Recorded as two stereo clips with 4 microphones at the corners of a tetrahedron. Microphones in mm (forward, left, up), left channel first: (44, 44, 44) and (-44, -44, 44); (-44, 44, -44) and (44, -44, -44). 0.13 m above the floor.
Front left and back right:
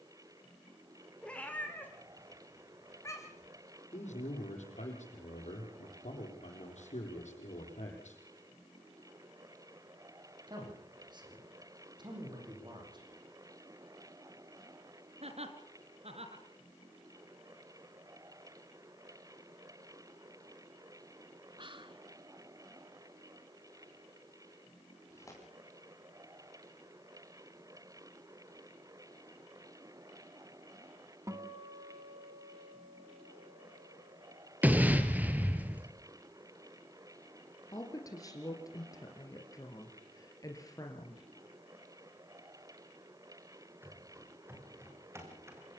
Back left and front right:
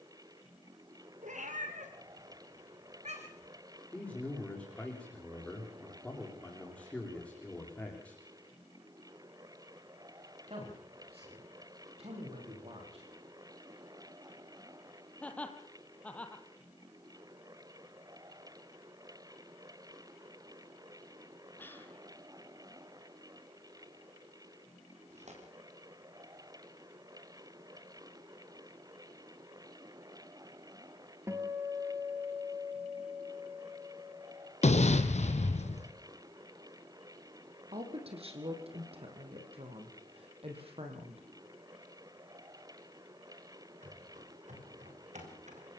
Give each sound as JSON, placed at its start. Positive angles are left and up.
{"t": 1.2, "sound": "a cat meowing", "azimuth_deg": -35, "distance_m": 5.5}
{"t": 3.9, "sound": "a man speaking", "azimuth_deg": 55, "distance_m": 7.5}
{"t": 10.5, "sound": "a man speaking", "azimuth_deg": -85, "distance_m": 9.5}
{"t": 15.2, "sound": "laughter", "azimuth_deg": -150, "distance_m": 2.5}
{"t": 21.6, "sound": "whispering", "azimuth_deg": -160, "distance_m": 2.5}
{"t": 25.1, "sound": "tearing paper", "azimuth_deg": -20, "distance_m": 7.5}
{"t": 31.3, "sound": "a guitar", "azimuth_deg": -95, "distance_m": 1.9}
{"t": 34.6, "sound": "an explosion", "azimuth_deg": 150, "distance_m": 1.8}
{"t": 37.7, "sound": "a woman speaking", "azimuth_deg": -15, "distance_m": 4.0}
{"t": 43.8, "sound": "running footsteps", "azimuth_deg": -65, "distance_m": 8.0}